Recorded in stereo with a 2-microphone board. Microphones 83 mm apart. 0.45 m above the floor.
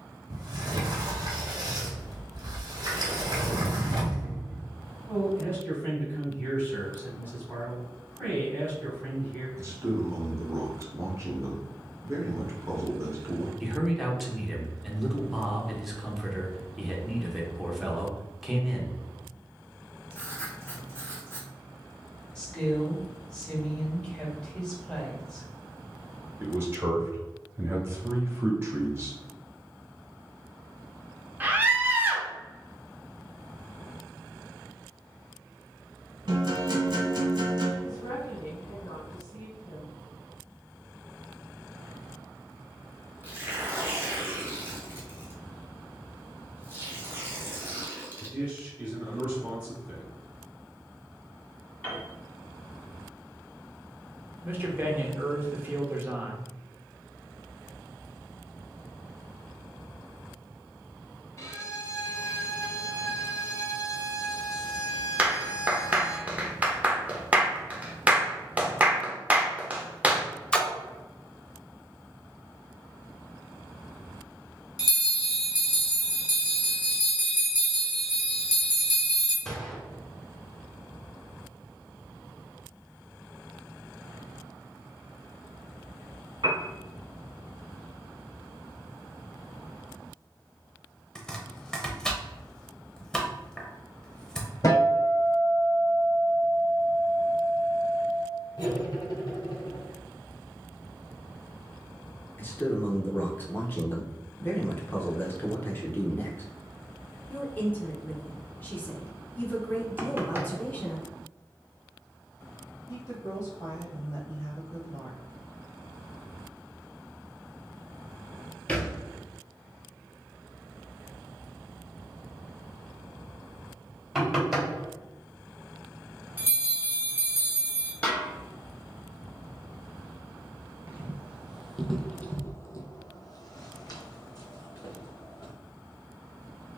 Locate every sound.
0.3 s a sliding door: 55° right (ahead or behind), 1.4 m
5.1 s a man speaking: 25° left (ahead or behind), 2.0 m
9.6 s a man speaking: 35° right (ahead or behind), 1.1 m
13.6 s a man speaking: 5° right (ahead or behind), 0.8 m
20.1 s writing: 30° left (ahead or behind), 1.8 m
22.4 s a woman speaking: 10° left (ahead or behind), 1.8 m
26.4 s a man speaking: 30° right (ahead or behind), 1.1 m
31.4 s a scream: 25° right (ahead or behind), 0.7 m
36.3 s a guitar: 70° right (ahead or behind), 1.4 m
37.8 s a woman speaking: 55° left (ahead or behind), 1.6 m
43.2 s tearing paper: 30° right (ahead or behind), 1.7 m
48.2 s a man speaking: 20° right (ahead or behind), 0.9 m
51.8 s a piano: 20° left (ahead or behind), 1.9 m
54.4 s a man speaking: 25° right (ahead or behind), 0.8 m
61.4 s a violin: 40° left (ahead or behind), 0.7 m
65.2 s a clap: 20° right (ahead or behind), 0.7 m
70.5 s a splash: 10° left (ahead or behind), 0.6 m
74.8 s a bell: 50° left (ahead or behind), 0.8 m
79.5 s a gunshot: 5° left (ahead or behind), 1.0 m
86.4 s a piano: 75° right (ahead or behind), 1.0 m
91.2 s chopping: 10° left (ahead or behind), 0.7 m
94.6 s a guitar: 45° left (ahead or behind), 1.5 m
98.6 s cutlery clinking: 65° left (ahead or behind), 1.4 m
102.4 s a man speaking: 25° left (ahead or behind), 0.7 m
107.3 s a woman speaking: 20° left (ahead or behind), 0.8 m
110.0 s knocking: 25° right (ahead or behind), 0.6 m
112.9 s a woman speaking: 40° left (ahead or behind), 1.9 m
118.7 s a thud: 15° left (ahead or behind), 1.1 m
124.2 s knocking: centre (ahead or behind), 1.8 m
126.4 s a bell: 20° right (ahead or behind), 1.0 m
128.0 s a snare drum: 20° left (ahead or behind), 1.0 m
130.9 s footsteps: 20° right (ahead or behind), 0.9 m; by 135.5 s 50° left (ahead or behind), 1.8 m